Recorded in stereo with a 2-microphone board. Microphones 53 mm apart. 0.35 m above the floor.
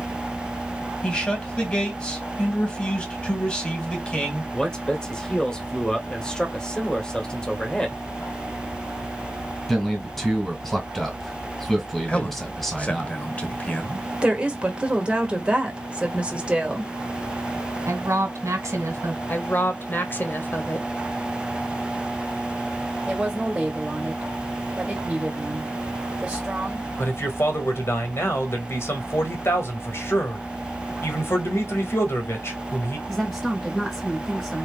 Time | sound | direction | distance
1.0 | a man speaking | 15° left (ahead or behind) | 1.8 m
4.5 | a man speaking | 15° left (ahead or behind) | 1.4 m
9.7 | a man speaking | 5° left (ahead or behind) | 2.5 m
12.1 | a man speaking | 20° left (ahead or behind) | 1.1 m
14.2 | a woman speaking | 20° right (ahead or behind) | 1.5 m
17.9 | a woman speaking | 60° right (ahead or behind) | 2 m
19.3 | a woman speaking | 35° left (ahead or behind) | 1.2 m
23.1 | a woman speaking | 10° right (ahead or behind) | 1.8 m
27.0 | a man speaking | 45° left (ahead or behind) | 1.6 m
33.1 | a woman speaking | centre (ahead or behind) | 1.8 m